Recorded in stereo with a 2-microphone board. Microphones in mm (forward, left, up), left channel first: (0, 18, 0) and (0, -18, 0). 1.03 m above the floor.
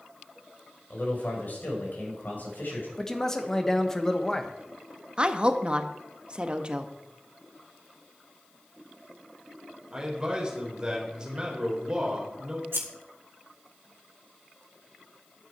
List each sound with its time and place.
0.9 s a man speaking: 50° left (ahead or behind), 4 m; by 2.9 s 60° left (ahead or behind), 4.5 m
3.0 s a man speaking: 15° left (ahead or behind), 1.2 m
5.2 s a woman speaking: 25° right (ahead or behind), 1.0 m
9.9 s a man speaking: 25° right (ahead or behind), 3.5 m
12.7 s scissors: 75° right (ahead or behind), 2 m